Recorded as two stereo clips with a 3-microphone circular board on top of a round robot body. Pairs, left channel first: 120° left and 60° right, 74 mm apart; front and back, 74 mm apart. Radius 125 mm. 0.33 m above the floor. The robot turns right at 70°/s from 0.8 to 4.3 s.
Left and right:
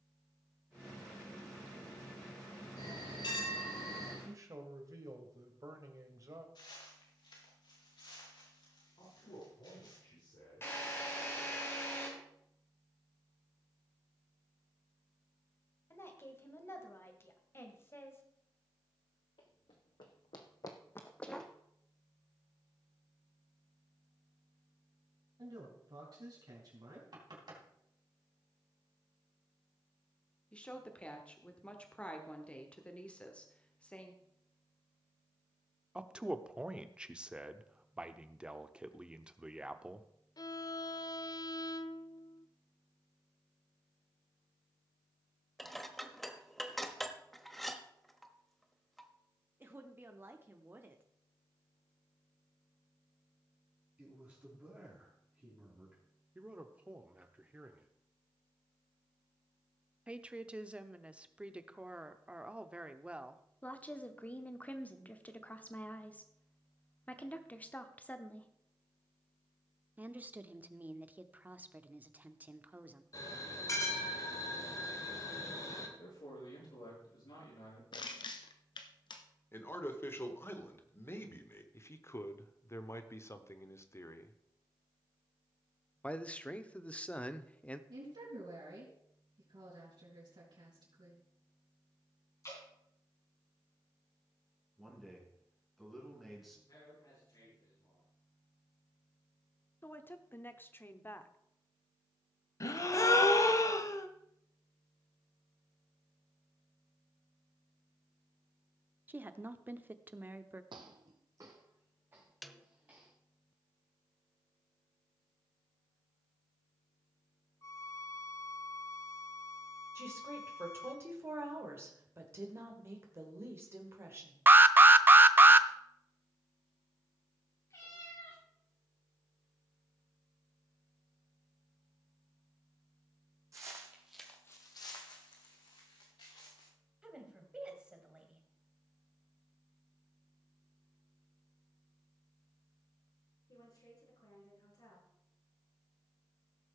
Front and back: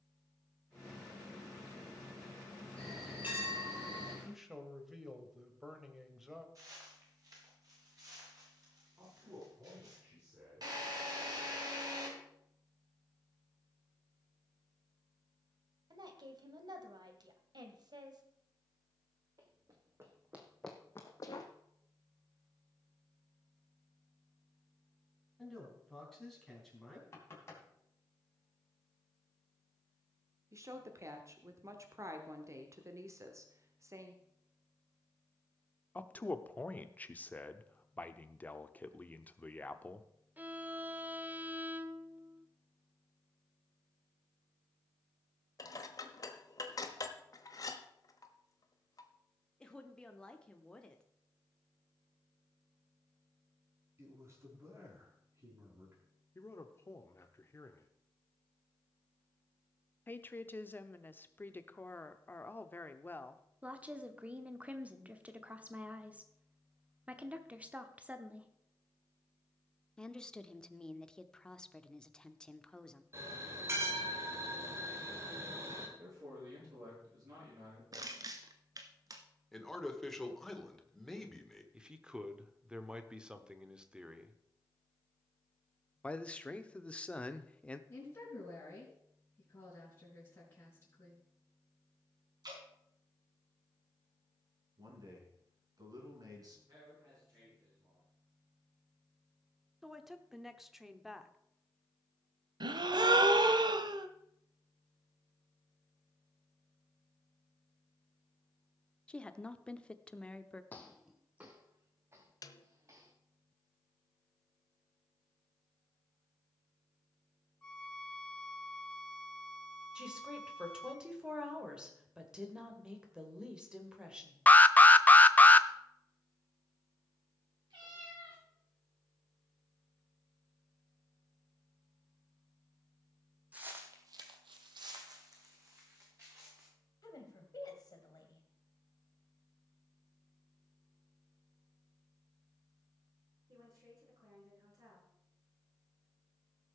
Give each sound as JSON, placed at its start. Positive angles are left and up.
{"t": 2.8, "sound": "a bell", "azimuth_deg": 75, "distance_m": 3.0}
{"t": 4.2, "sound": "a man speaking", "azimuth_deg": -100, "distance_m": 1.9}
{"t": 6.5, "sound": "footsteps", "azimuth_deg": 135, "distance_m": 4.0}
{"t": 9.0, "sound": "a man speaking", "azimuth_deg": 120, "distance_m": 5.0}
{"t": 10.6, "sound": "a drill", "azimuth_deg": 175, "distance_m": 3.5}
{"t": 15.9, "sound": "a woman speaking", "azimuth_deg": 175, "distance_m": 2.0}
{"t": 19.4, "sound": "running footsteps", "azimuth_deg": 140, "distance_m": 2.0}
{"t": 25.4, "sound": "a man speaking", "azimuth_deg": -85, "distance_m": 4.0}
{"t": 27.1, "sound": "knocking", "azimuth_deg": -50, "distance_m": 3.5}
{"t": 30.5, "sound": "a woman speaking", "azimuth_deg": -175, "distance_m": 1.2}
{"t": 36.0, "sound": "a man speaking", "azimuth_deg": -10, "distance_m": 0.9}
{"t": 40.4, "sound": "a violin", "azimuth_deg": 120, "distance_m": 0.6}
{"t": 45.6, "sound": "dishes clattering", "azimuth_deg": 30, "distance_m": 1.3}
{"t": 49.6, "sound": "a woman speaking", "azimuth_deg": -65, "distance_m": 1.1}
{"t": 54.0, "sound": "a man speaking", "azimuth_deg": -130, "distance_m": 4.5}
{"t": 56.4, "sound": "a man speaking", "azimuth_deg": -10, "distance_m": 1.0}
{"t": 60.1, "sound": "a woman speaking", "azimuth_deg": -5, "distance_m": 0.9}
{"t": 63.6, "sound": "a woman speaking", "azimuth_deg": 145, "distance_m": 1.1}
{"t": 70.0, "sound": "a woman speaking", "azimuth_deg": -60, "distance_m": 0.9}
{"t": 73.1, "sound": "a bell", "azimuth_deg": 140, "distance_m": 2.0}
{"t": 76.0, "sound": "a man speaking", "azimuth_deg": 140, "distance_m": 8.0}
{"t": 77.9, "sound": "crushing", "azimuth_deg": 140, "distance_m": 0.9}
{"t": 79.5, "sound": "a man speaking", "azimuth_deg": 85, "distance_m": 1.5}
{"t": 81.7, "sound": "a man speaking", "azimuth_deg": 110, "distance_m": 1.1}
{"t": 86.0, "sound": "a man speaking", "azimuth_deg": 60, "distance_m": 1.0}
{"t": 87.9, "sound": "a woman speaking", "azimuth_deg": -60, "distance_m": 4.0}
{"t": 92.4, "sound": "dripping", "azimuth_deg": 165, "distance_m": 5.5}
{"t": 94.8, "sound": "a man speaking", "azimuth_deg": -145, "distance_m": 4.0}
{"t": 96.7, "sound": "a man speaking", "azimuth_deg": 145, "distance_m": 5.0}
{"t": 99.8, "sound": "a woman speaking", "azimuth_deg": 100, "distance_m": 1.1}
{"t": 102.6, "sound": "a gasp", "azimuth_deg": 165, "distance_m": 0.7}
{"t": 109.1, "sound": "a woman speaking", "azimuth_deg": -55, "distance_m": 0.9}
{"t": 110.7, "sound": "footsteps", "azimuth_deg": -65, "distance_m": 0.9}
{"t": 112.4, "sound": "a snare drum", "azimuth_deg": 30, "distance_m": 0.9}
{"t": 117.6, "sound": "a violin", "azimuth_deg": 75, "distance_m": 0.9}
{"t": 120.0, "sound": "a woman speaking", "azimuth_deg": -105, "distance_m": 2.0}
{"t": 124.5, "sound": "an alarm", "azimuth_deg": -40, "distance_m": 0.6}
{"t": 127.7, "sound": "a cat meowing", "azimuth_deg": 170, "distance_m": 6.5}
{"t": 133.5, "sound": "footsteps", "azimuth_deg": -110, "distance_m": 1.5}
{"t": 137.0, "sound": "a woman speaking", "azimuth_deg": 10, "distance_m": 2.0}
{"t": 143.5, "sound": "a woman speaking", "azimuth_deg": 150, "distance_m": 6.0}